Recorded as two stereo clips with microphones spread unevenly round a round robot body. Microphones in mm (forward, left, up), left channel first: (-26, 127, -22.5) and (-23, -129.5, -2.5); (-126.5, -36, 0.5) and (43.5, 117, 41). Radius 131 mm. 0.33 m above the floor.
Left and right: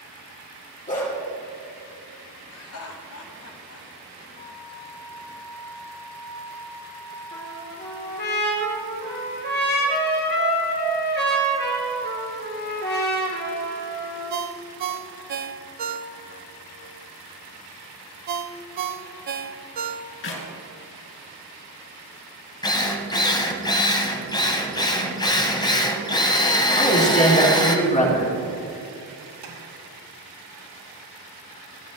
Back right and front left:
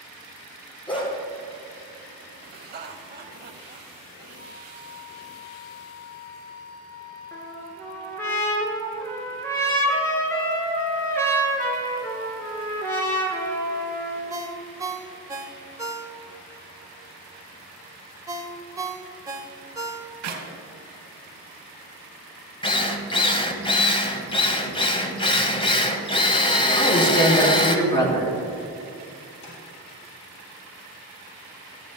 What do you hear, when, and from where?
0.9 s a dog barking: 155° left, 3.5 m
2.5 s laughter: 90° left, 1.8 m
4.3 s a flute: 55° left, 1.9 m
7.3 s a trumpet: 140° left, 3 m
14.3 s a ringtone: 40° right, 0.6 m
20.2 s a clap: 50° left, 3 m
22.6 s a drill: 160° left, 1.3 m
26.8 s a woman speaking: 150° left, 3.5 m
29.4 s tapping: 85° right, 4 m